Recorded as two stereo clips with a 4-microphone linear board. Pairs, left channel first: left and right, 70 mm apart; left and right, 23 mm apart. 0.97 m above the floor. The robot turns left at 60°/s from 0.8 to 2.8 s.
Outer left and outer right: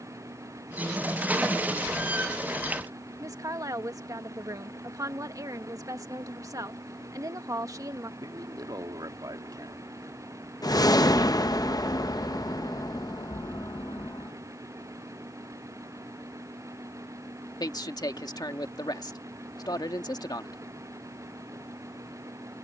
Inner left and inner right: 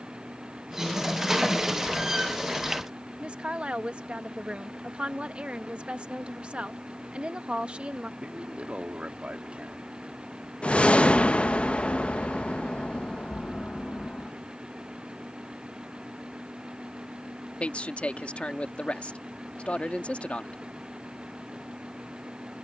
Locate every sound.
3.2 s a woman speaking: 55° right (ahead or behind)
8.2 s a man speaking: 70° right (ahead or behind)
10.6 s a whoosh: 65° left (ahead or behind)
17.6 s a man speaking: 75° left (ahead or behind)